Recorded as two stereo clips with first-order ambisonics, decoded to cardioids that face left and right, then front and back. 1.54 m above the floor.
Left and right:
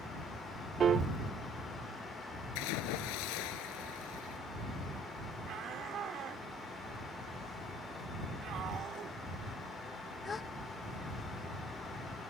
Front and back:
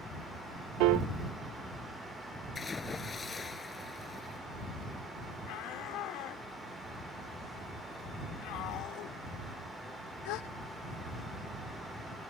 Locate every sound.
0.8 s a piano: 155° right
2.5 s a splash: 75° left
5.5 s a shout: 35° right
10.2 s a gasp: 20° left